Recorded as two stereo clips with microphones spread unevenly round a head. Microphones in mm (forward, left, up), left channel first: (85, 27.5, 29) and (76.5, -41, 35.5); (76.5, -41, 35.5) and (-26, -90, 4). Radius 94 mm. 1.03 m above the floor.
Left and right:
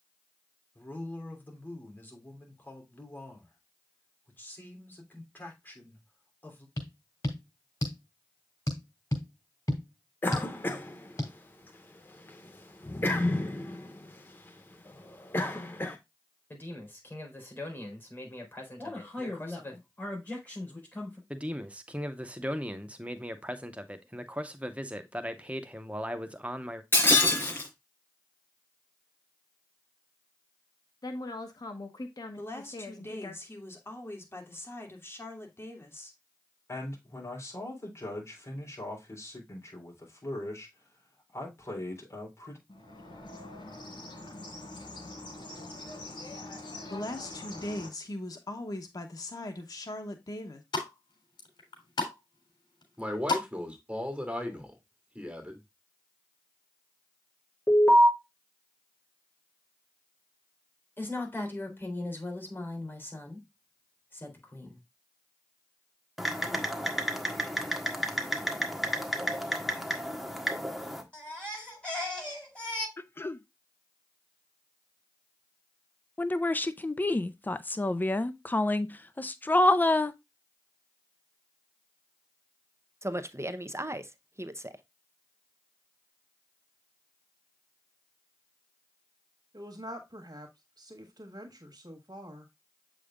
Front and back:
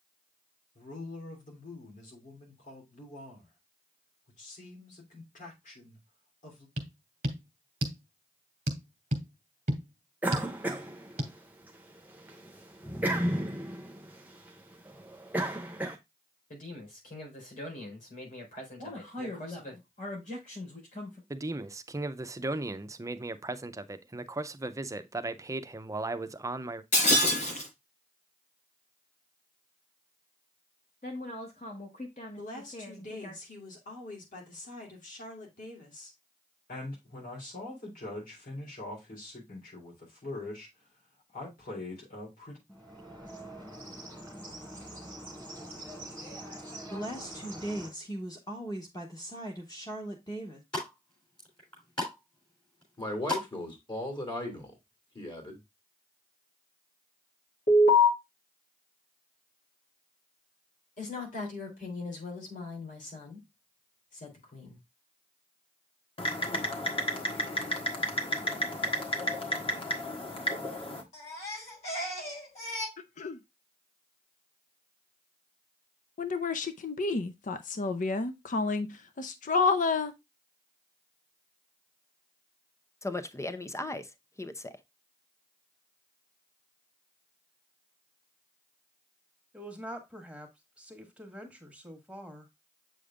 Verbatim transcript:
Ruler of the moon is a woman called Luar, which seems a contraction of Ademus, king of the Sidonians, made me a present of it. Higher level are objections which come from Ademus, king of the Sidonians, made me a present of it in the course of a visit that I paid him while I was on my. Then, when all is calm, we'll creep down the last two days. He was always by the side of Charlotte Davis. And when I saw the judge finish off his signature with a flourish, I played a pretty. The last two days, he was always by the side of Charlotte Davis. My wife knows all that I know, he added. Is not that your opinion as well as mine, my son? Said the queen. Wonder where she can be, thought Sylvia, calling Estralla. So much for the enemy's eyes, he would say. It was not perhaps safe to venture so far.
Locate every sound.
0.8 s a man speaking: 20° left, 3 m
6.8 s tapping: 150° left, 0.9 m
10.2 s a cough: 140° left, 0.7 m
16.5 s a man speaking: 25° left, 4 m
18.8 s a man speaking: 20° left, 5 m
21.3 s a man speaking: 170° right, 0.5 m
26.9 s breaking glass: 20° left, 4.5 m
31.0 s a woman speaking: 75° left, 1.1 m
32.4 s a woman speaking: 30° left, 2.5 m
36.7 s a man speaking: 35° left, 3.5 m
42.7 s a bird: 100° left, 2.5 m
46.9 s a woman speaking: 100° left, 1.0 m
50.7 s a pop: 95° left, 3 m
53.0 s a man speaking: 25° right, 2.5 m
57.7 s an alarm: 30° left, 3.5 m
61.0 s a woman speaking: 25° left, 3.5 m
66.2 s typing on a keyboard: 10° right, 1.5 m
71.1 s a baby crying: 10° left, 6.5 m
73.0 s throat clearing: 25° left, 0.5 m
76.2 s a woman speaking: 20° left, 0.6 m
83.0 s a woman speaking: 45° right, 0.8 m
89.5 s a woman speaking: 75° right, 1.6 m